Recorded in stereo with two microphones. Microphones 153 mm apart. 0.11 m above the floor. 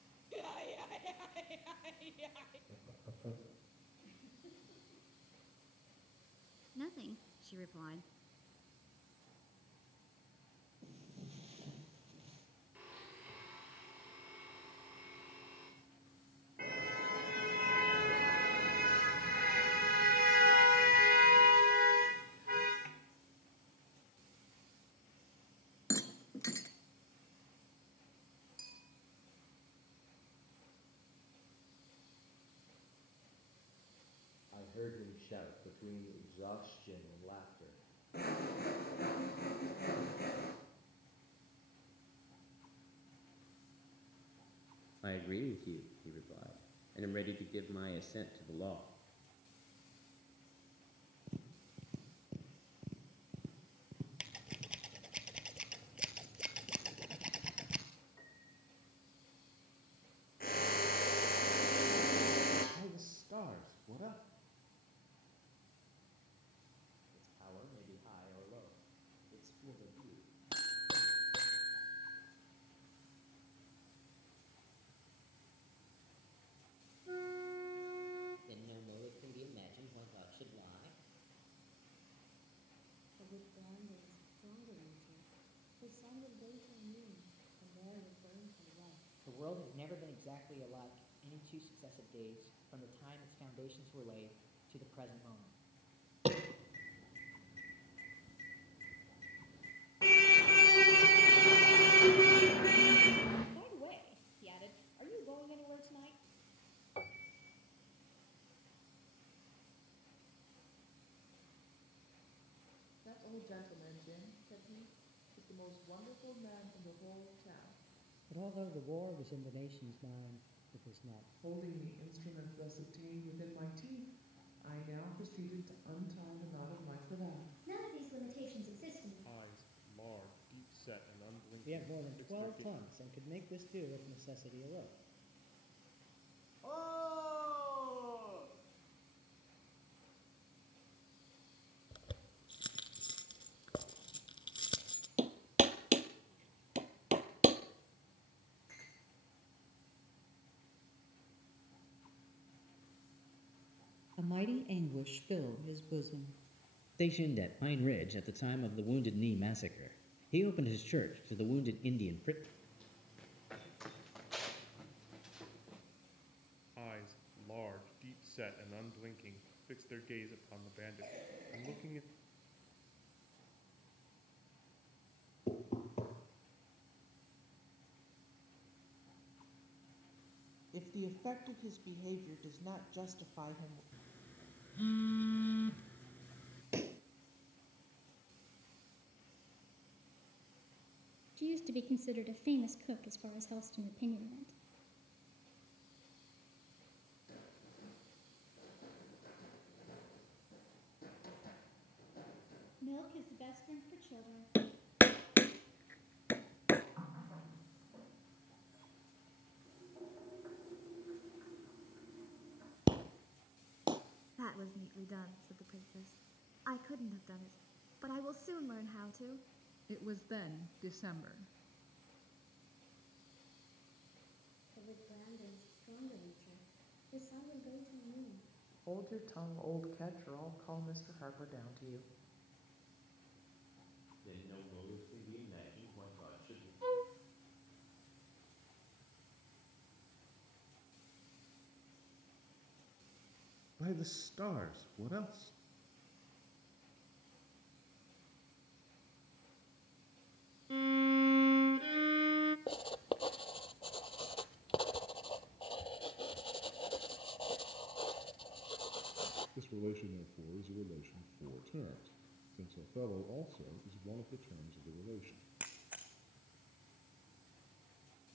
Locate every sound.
0.3 s laughter: 5° right (ahead or behind), 2.5 m
2.7 s laughter: 20° right (ahead or behind), 4.5 m
4.0 s a giggle: 55° left (ahead or behind), 9 m
6.8 s a woman speaking: centre (ahead or behind), 1.1 m
10.8 s footsteps: 45° right (ahead or behind), 5.5 m; by 12.4 s 40° right (ahead or behind), 6.5 m
12.8 s a blender: 10° right (ahead or behind), 8.5 m
16.6 s a car horn: 70° right (ahead or behind), 5.5 m
22.9 s a snare drum: 55° right (ahead or behind), 2 m
25.9 s a rattle: 20° left (ahead or behind), 1.2 m
28.6 s a bell: 65° right (ahead or behind), 6 m
34.5 s a man speaking: 60° left (ahead or behind), 5.5 m
38.1 s sawing: 85° left, 3.5 m
45.0 s a man speaking: 25° left (ahead or behind), 2 m
51.3 s tapping: 50° right (ahead or behind), 2 m
54.2 s scissors: 5° right (ahead or behind), 1.5 m
58.2 s a piano: 20° left (ahead or behind), 7.5 m
60.4 s a drill: 70° left (ahead or behind), 3.5 m
62.8 s a man speaking: 60° right (ahead or behind), 4 m
67.1 s a man speaking: 40° right (ahead or behind), 6 m
70.5 s a buzzer: 30° right (ahead or behind), 4 m
77.1 s a flute: 30° right (ahead or behind), 1.4 m
78.5 s a man speaking: 70° right (ahead or behind), 4.5 m
83.2 s a woman speaking: 35° right (ahead or behind), 5.5 m
89.3 s a man speaking: 10° right (ahead or behind), 4 m
96.2 s an alarm: 40° right (ahead or behind), 2.5 m
100.0 s a car horn: 20° left (ahead or behind), 4 m
103.5 s a woman speaking: 35° left (ahead or behind), 2.5 m
107.0 s a piano: 40° left (ahead or behind), 1.0 m
113.0 s a woman speaking: 75° left (ahead or behind), 6 m
118.3 s a man speaking: 35° right (ahead or behind), 2.5 m
121.4 s a woman speaking: 70° right (ahead or behind), 7 m
127.7 s a woman speaking: 70° right (ahead or behind), 8.5 m
129.2 s a man speaking: 30° left (ahead or behind), 2.5 m
131.7 s a man speaking: 60° right (ahead or behind), 3 m
136.6 s a shout: 5° left (ahead or behind), 6.5 m
141.9 s keys jangling: 35° left (ahead or behind), 0.9 m
145.2 s hammering: 50° right (ahead or behind), 0.8 m
148.7 s a clink: 20° left (ahead or behind), 6 m
154.2 s a woman speaking: 40° right (ahead or behind), 2.5 m
157.0 s a man speaking: 45° left (ahead or behind), 1.5 m
162.4 s running footsteps: 10° left (ahead or behind), 6.5 m; by 165.8 s 5° right (ahead or behind), 6 m
166.8 s a man speaking: 5° right (ahead or behind), 2.5 m
171.0 s a cough: 55° right (ahead or behind), 6 m
175.5 s knocking: 45° left (ahead or behind), 2.5 m
180.7 s a woman speaking: 25° right (ahead or behind), 3 m
183.9 s a phone buzzing: 10° left (ahead or behind), 1.1 m
186.7 s a pop: 15° right (ahead or behind), 0.5 m
191.4 s a woman speaking: 45° right (ahead or behind), 2 m
197.3 s a rattle: 70° left (ahead or behind), 4.5 m
202.8 s a woman speaking: 50° left (ahead or behind), 3 m
204.6 s hammering: 15° left (ahead or behind), 0.7 m
207.0 s a running tap: 20° right (ahead or behind), 6.5 m
212.9 s an explosion: 30° right (ahead or behind), 0.9 m
214.4 s a woman speaking: 20° right (ahead or behind), 1.2 m
219.9 s a woman speaking: 25° right (ahead or behind), 1.1 m
224.8 s a woman speaking: 65° left (ahead or behind), 7 m
228.9 s a woman speaking: 10° left (ahead or behind), 5 m
234.2 s a man speaking: 30° left (ahead or behind), 8 m
236.8 s a flute: 30° right (ahead or behind), 0.8 m
243.8 s a man speaking: 25° right (ahead or behind), 2.0 m
250.7 s a violin: 35° right (ahead or behind), 0.6 m
252.7 s writing: 35° left (ahead or behind), 0.7 m
259.6 s a man speaking: 45° right (ahead or behind), 1.9 m
265.6 s a camera shutter: 10° right (ahead or behind), 2 m